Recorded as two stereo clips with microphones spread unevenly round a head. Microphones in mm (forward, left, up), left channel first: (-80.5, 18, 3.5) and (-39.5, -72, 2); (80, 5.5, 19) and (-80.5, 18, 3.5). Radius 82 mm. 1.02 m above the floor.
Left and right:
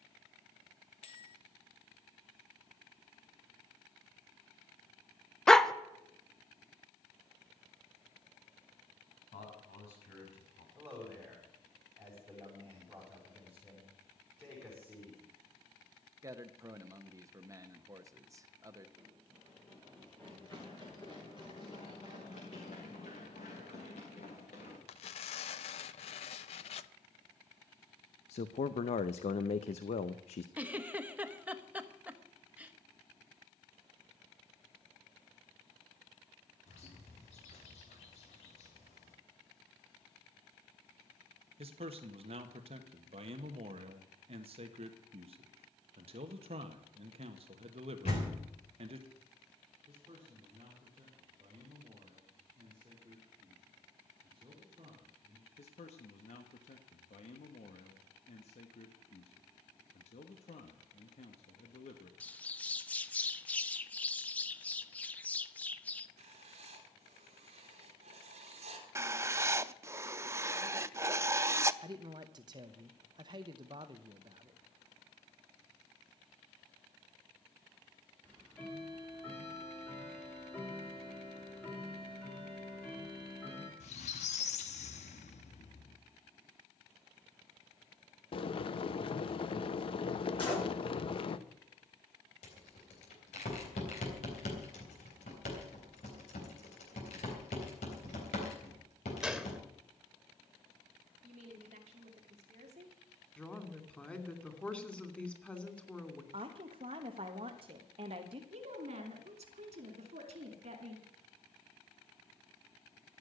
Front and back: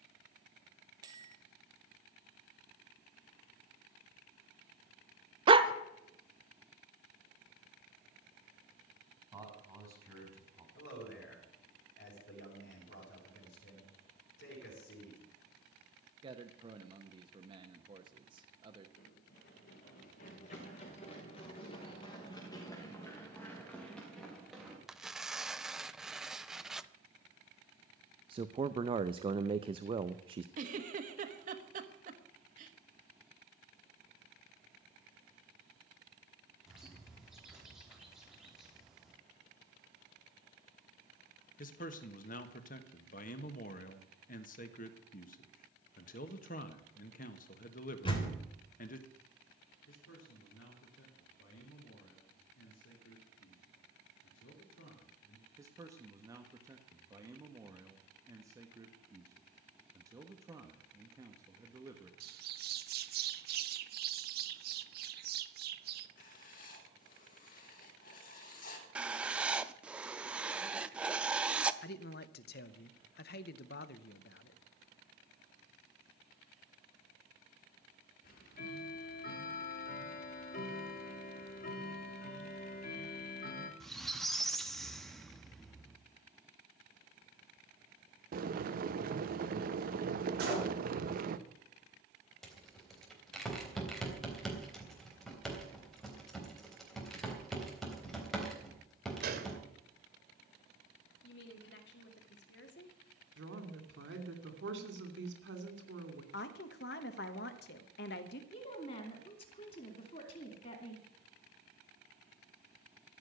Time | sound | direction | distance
1.0 | a bell | 115° left | 1.6 m
5.5 | a dog barking | 170° right | 0.7 m
9.3 | a man speaking | 105° left | 6 m
10.8 | a man speaking | 20° left | 6 m
16.2 | a man speaking | 125° right | 0.9 m
19.0 | running footsteps | 25° left | 5.5 m
24.9 | tearing paper | 90° left | 0.5 m
28.3 | a man speaking | 115° left | 0.6 m
30.6 | a giggle | 140° right | 1.2 m
36.7 | a bird | 90° left | 3 m
41.6 | a man speaking | 45° right | 1.3 m
48.0 | a door slam | 55° left | 3.5 m
49.9 | a man speaking | 5° right | 3.5 m
55.6 | a man speaking | 105° left | 1.3 m
62.2 | a bird | 170° right | 0.8 m
66.2 | writing | 50° right | 3 m
69.0 | writing | 100° right | 0.5 m
71.8 | a man speaking | 20° right | 0.8 m
78.2 | ticking | 30° left | 2.5 m
83.8 | a squeak | 85° left | 1.0 m
88.3 | boiling | 145° left | 0.7 m
90.4 | a door slam | 145° left | 8.5 m
92.4 | a rattle | 80° left | 3.5 m
99.2 | a gunshot | 150° right | 1.8 m
101.2 | a woman speaking | 30° right | 2 m
103.4 | a woman speaking | 170° right | 2.5 m
106.3 | a woman speaking | 25° right | 1.4 m
108.5 | a woman speaking | 65° right | 2.5 m